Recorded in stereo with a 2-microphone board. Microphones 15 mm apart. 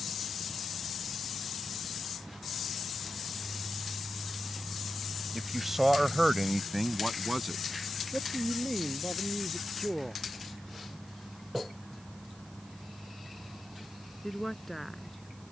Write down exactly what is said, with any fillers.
If you saw or heard anything, what was it? What do you mean by the music pure? Did what die?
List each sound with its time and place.
5.3 s a man speaking: 15° right (ahead or behind); by 7.6 s 5° right (ahead or behind)
8.1 s a man speaking: 20° left (ahead or behind)
14.2 s a woman speaking: 15° left (ahead or behind)